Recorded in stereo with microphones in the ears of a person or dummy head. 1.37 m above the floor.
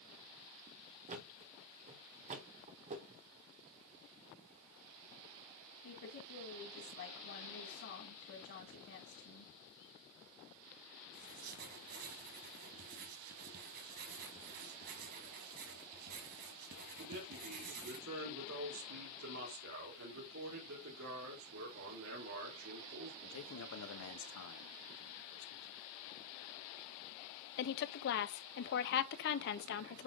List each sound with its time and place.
1.1 s a thud: 35° right (ahead or behind), 1.3 m
5.8 s a woman speaking: 60° left (ahead or behind), 3.5 m
11.2 s writing: 45° right (ahead or behind), 2.5 m
17.0 s a man speaking: 75° right (ahead or behind), 3.5 m
23.2 s a man speaking: 75° left (ahead or behind), 1.3 m
27.6 s a woman speaking: 55° left (ahead or behind), 1.1 m